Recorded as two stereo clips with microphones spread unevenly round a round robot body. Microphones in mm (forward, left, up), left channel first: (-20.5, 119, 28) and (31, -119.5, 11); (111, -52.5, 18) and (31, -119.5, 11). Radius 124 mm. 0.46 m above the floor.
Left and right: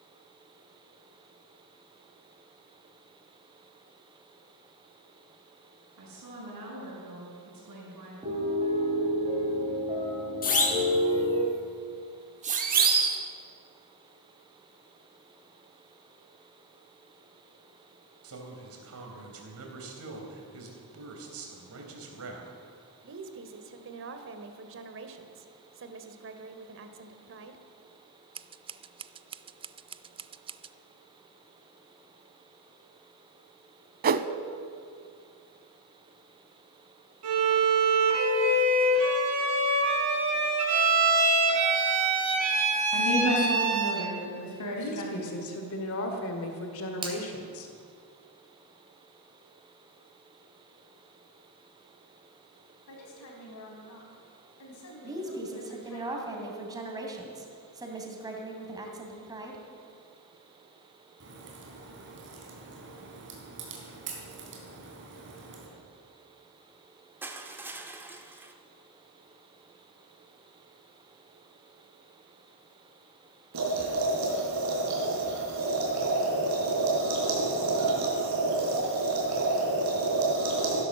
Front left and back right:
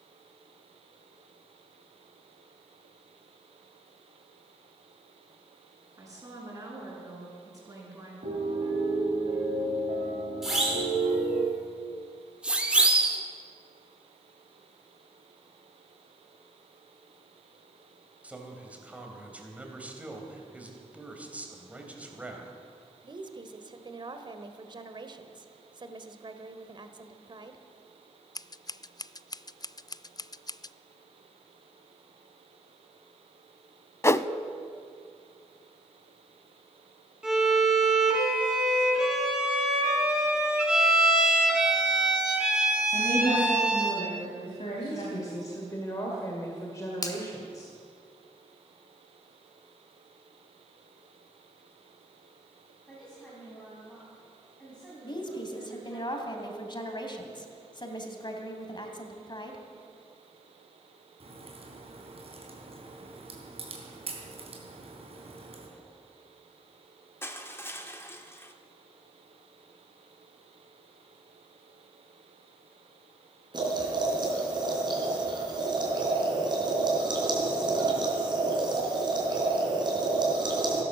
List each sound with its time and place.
6.0 s a woman speaking: 85° right, 7 m
8.2 s a piano: 145° right, 3 m
10.4 s a siren: 135° left, 2 m; by 13.2 s 65° right, 2.5 m
18.2 s a man speaking: 65° right, 3 m
23.0 s a woman speaking: 105° right, 1.5 m
28.4 s scissors: 15° right, 0.5 m
34.0 s a whoosh: 25° right, 0.6 m
37.2 s a violin: 55° right, 3.5 m
42.9 s a woman speaking: 100° left, 3.5 m
44.7 s a woman speaking: 105° left, 1.8 m
47.0 s a finger snap: 10° right, 2.5 m
52.9 s a woman speaking: 125° left, 4 m
55.0 s a woman speaking: 5° right, 2.5 m
61.2 s a crack: 120° right, 3.5 m
67.2 s crushing: 10° right, 1.3 m
73.5 s boiling: 95° right, 4 m